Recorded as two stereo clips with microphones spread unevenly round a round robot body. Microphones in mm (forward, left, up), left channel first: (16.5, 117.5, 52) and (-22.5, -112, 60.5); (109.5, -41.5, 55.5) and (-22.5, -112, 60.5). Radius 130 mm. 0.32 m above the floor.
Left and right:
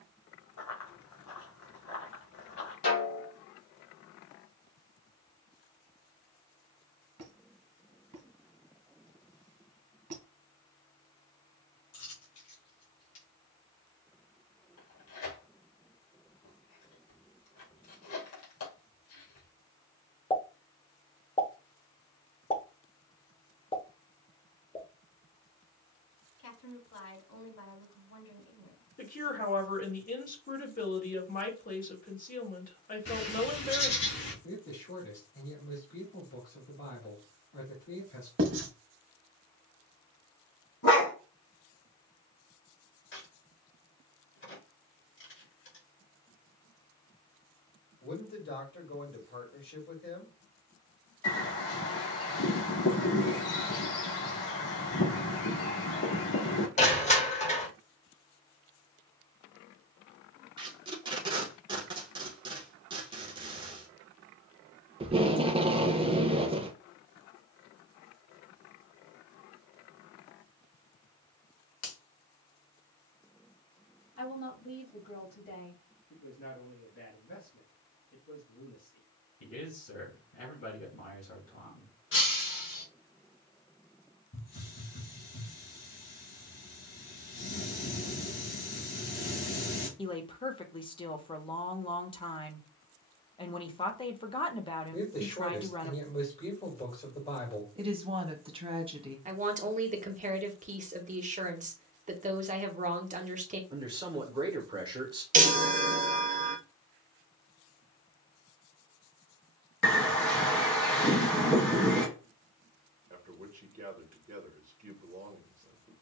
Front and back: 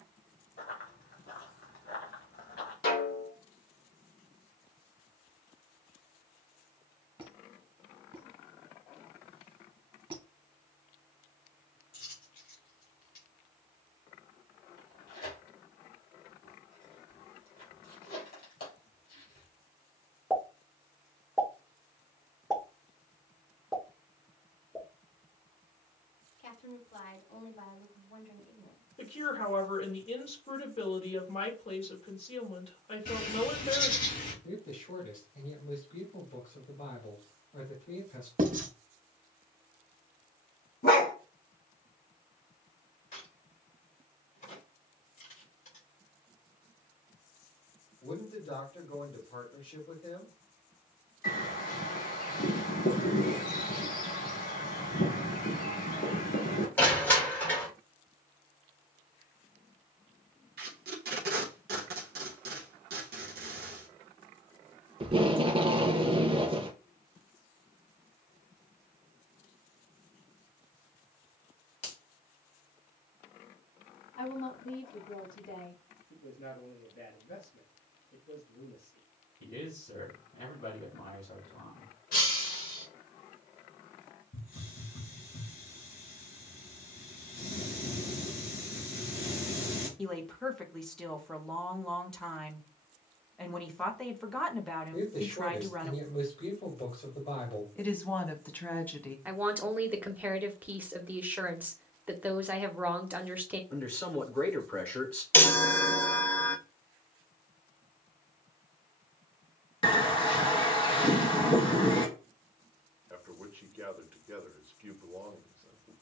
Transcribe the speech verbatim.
Replied, only by a look of wondering ignorance. Secure, however, in the inscrutability of my place of concealment, I felt no embarrassment. Three of the shortest and yet most beautiful books of the Bible are the three epistles. Wouldn't the doctor go into partnership with him? I will not leave the girl today. It was not only a bad investment, it was lunacy. It is, sir. Everybody admires our clown. He lay perfectly still for a long, long time. And when he thought they had forgotten about him, he tried to run away. The most beautiful books of the Bible. It is one of the tragedy. I want only the comparative peace of the assurance that those I have wronged understand. Under somewhat greater pressures. After which he gathered together his few belongings and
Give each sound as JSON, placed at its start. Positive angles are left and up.
{"t": 0.6, "sound": "running footsteps", "azimuth_deg": 75, "distance_m": 1.8}
{"t": 2.8, "sound": "a snare drum", "azimuth_deg": 50, "distance_m": 3.5}
{"t": 7.2, "sound": "a squeak", "azimuth_deg": -95, "distance_m": 1.5}
{"t": 11.9, "sound": "a dropped coin", "azimuth_deg": 60, "distance_m": 3.0}
{"t": 14.8, "sound": "tearing paper", "azimuth_deg": 55, "distance_m": 3.5}
{"t": 20.3, "sound": "a pop", "azimuth_deg": 120, "distance_m": 1.2}
{"t": 26.4, "sound": "a woman speaking", "azimuth_deg": 60, "distance_m": 2.5}
{"t": 29.0, "sound": "a woman speaking", "azimuth_deg": 50, "distance_m": 1.9}
{"t": 33.0, "sound": "a bird", "azimuth_deg": 45, "distance_m": 2.5}
{"t": 34.4, "sound": "a man speaking", "azimuth_deg": 50, "distance_m": 2.0}
{"t": 38.4, "sound": "writing", "azimuth_deg": -130, "distance_m": 1.0}
{"t": 40.8, "sound": "a dog barking", "azimuth_deg": 45, "distance_m": 2.5}
{"t": 43.1, "sound": "a crack", "azimuth_deg": 55, "distance_m": 2.5}
{"t": 48.0, "sound": "a man speaking", "azimuth_deg": 70, "distance_m": 2.0}
{"t": 51.2, "sound": "a bird", "azimuth_deg": 55, "distance_m": 2.0}
{"t": 56.8, "sound": "crushing", "azimuth_deg": 90, "distance_m": 1.6}
{"t": 60.6, "sound": "tape being pulled", "azimuth_deg": -170, "distance_m": 0.9}
{"t": 65.0, "sound": "tape being pulled", "azimuth_deg": -150, "distance_m": 0.7}
{"t": 71.8, "sound": "a finger snap", "azimuth_deg": 70, "distance_m": 1.9}
{"t": 74.2, "sound": "a woman speaking", "azimuth_deg": 40, "distance_m": 2.5}
{"t": 76.1, "sound": "a man speaking", "azimuth_deg": 40, "distance_m": 3.0}
{"t": 79.4, "sound": "a man speaking", "azimuth_deg": 70, "distance_m": 2.5}
{"t": 82.1, "sound": "breaking glass", "azimuth_deg": 50, "distance_m": 2.5}
{"t": 84.3, "sound": "a hiss", "azimuth_deg": 40, "distance_m": 3.0}
{"t": 90.0, "sound": "a woman speaking", "azimuth_deg": 105, "distance_m": 0.9}
{"t": 94.9, "sound": "a man speaking", "azimuth_deg": 30, "distance_m": 1.8}
{"t": 97.8, "sound": "a woman speaking", "azimuth_deg": -45, "distance_m": 1.3}
{"t": 99.2, "sound": "a woman speaking", "azimuth_deg": -80, "distance_m": 1.1}
{"t": 103.7, "sound": "a man speaking", "azimuth_deg": -45, "distance_m": 1.1}
{"t": 105.3, "sound": "a chime", "azimuth_deg": -45, "distance_m": 0.6}
{"t": 109.8, "sound": "a bird", "azimuth_deg": 5, "distance_m": 1.7}
{"t": 113.1, "sound": "a man speaking", "azimuth_deg": -80, "distance_m": 1.3}